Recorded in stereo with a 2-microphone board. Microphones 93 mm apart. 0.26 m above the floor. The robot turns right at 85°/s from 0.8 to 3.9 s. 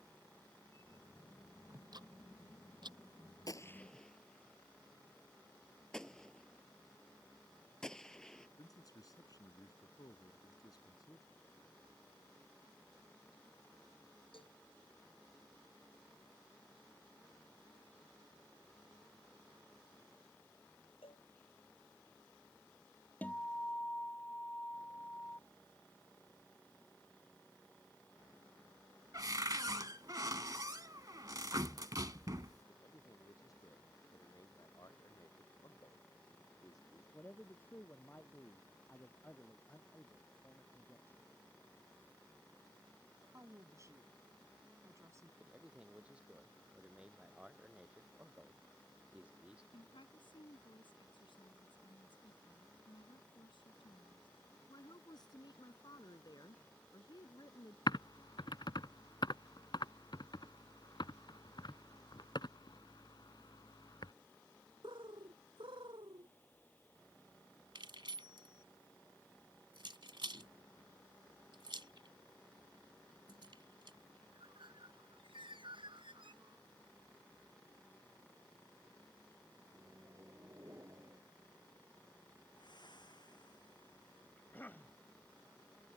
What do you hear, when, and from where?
1.7 s ticking: 25° right (ahead or behind); by 3.0 s 45° right (ahead or behind)
3.5 s a gunshot: 45° left (ahead or behind); by 8.5 s 10° left (ahead or behind)
8.6 s a man speaking: 45° left (ahead or behind)
14.3 s a cowbell: 70° left (ahead or behind)
21.0 s a cowbell: 75° left (ahead or behind)
23.2 s a guitar: 20° left (ahead or behind)
29.1 s a cupboard door: 40° right (ahead or behind)
32.7 s a man speaking: 40° left (ahead or behind)
37.1 s a man speaking: 25° left (ahead or behind)
43.3 s a woman speaking: 35° right (ahead or behind)
45.4 s a man speaking: 10° right (ahead or behind)
49.7 s a woman speaking: 65° left (ahead or behind)
54.7 s a woman speaking: 50° left (ahead or behind)
57.9 s typing on a keyboard: 55° left (ahead or behind)
64.8 s a bird: 65° right (ahead or behind)
67.8 s keys jangling: 60° right (ahead or behind)
74.3 s a bird: 70° right (ahead or behind)
79.7 s a microwave: 35° right (ahead or behind)
82.5 s breathing: 55° left (ahead or behind)
84.4 s a cough: 20° left (ahead or behind)